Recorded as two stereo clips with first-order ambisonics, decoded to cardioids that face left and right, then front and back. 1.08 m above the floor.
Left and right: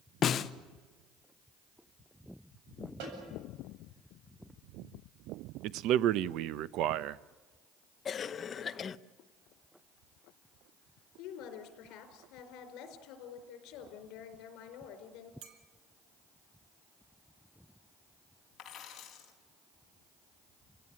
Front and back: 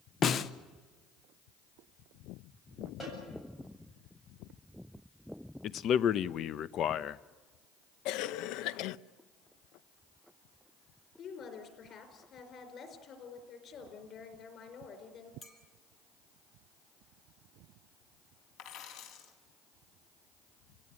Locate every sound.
0.2 s a snare drum: 45° left, 0.8 m
3.0 s a snare drum: 80° right, 8 m
5.6 s a man speaking: 55° right, 0.6 m
8.1 s a cough: 25° left, 0.7 m
11.2 s a woman speaking: 55° left, 4.5 m
15.4 s a clink: 70° right, 2.5 m
18.6 s a dropped coin: 30° left, 4 m